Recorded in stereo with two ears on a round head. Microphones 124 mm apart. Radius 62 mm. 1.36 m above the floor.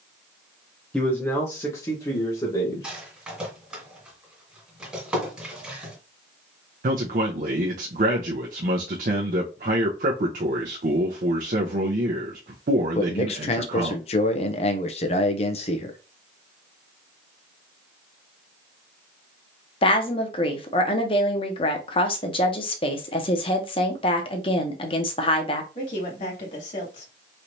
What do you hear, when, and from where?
0.9 s a man speaking: 5° left (ahead or behind), 0.7 m; by 2.9 s 30° left (ahead or behind), 1.7 m
2.8 s a rattle: 10° right (ahead or behind), 1.8 m
6.8 s a man speaking: 65° right (ahead or behind), 0.6 m
12.9 s a man speaking: 45° left (ahead or behind), 0.6 m
19.8 s a woman speaking: 40° left (ahead or behind), 0.7 m
25.8 s a woman speaking: 45° left (ahead or behind), 1.9 m